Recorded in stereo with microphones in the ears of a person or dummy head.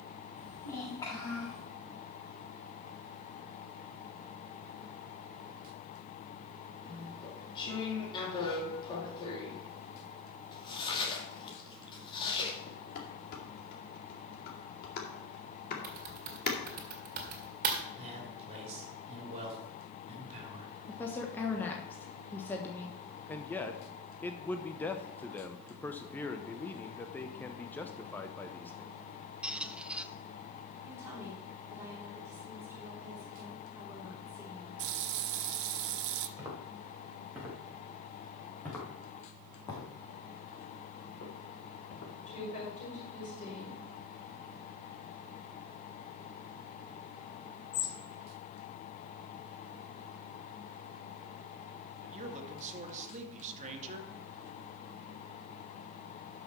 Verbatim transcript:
Chewing Antelope Part three. Land, place, and wealth, and power. Professor Aronnax, he said to me. And yet, it would be death to them to persevere in believing that they can be justified by these things. You tell me that I am not dismissed or hesitant, I will not see him. Triumphant Christine. You're looking sort of sleepy, stranger.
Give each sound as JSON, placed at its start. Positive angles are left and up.
{"t": 0.4, "sound": "a child speaking", "side_deg": 15, "distance_m": 4.0}
{"t": 6.8, "sound": "chewing", "side_deg": 30, "distance_m": 2.5}
{"t": 12.9, "sound": "dishes clattering", "side_deg": 55, "distance_m": 2.0}
{"t": 15.8, "sound": "typing on a keyboard", "side_deg": -45, "distance_m": 1.9}
{"t": 18.0, "sound": "a man speaking", "side_deg": -30, "distance_m": 3.5}
{"t": 20.9, "sound": "a woman speaking", "side_deg": 10, "distance_m": 1.2}
{"t": 23.3, "sound": "a man speaking", "side_deg": 10, "distance_m": 0.7}
{"t": 29.4, "sound": "a squeak", "side_deg": -5, "distance_m": 0.6}
{"t": 30.8, "sound": "a woman speaking", "side_deg": -15, "distance_m": 3.0}
{"t": 34.8, "sound": "a running tap", "side_deg": -65, "distance_m": 0.7}
{"t": 36.4, "sound": "footsteps", "side_deg": -15, "distance_m": 5.0}
{"t": 42.3, "sound": "a woman speaking", "side_deg": 35, "distance_m": 5.5}
{"t": 47.7, "sound": "a bird", "side_deg": 65, "distance_m": 1.3}
{"t": 52.0, "sound": "a man speaking", "side_deg": -35, "distance_m": 1.9}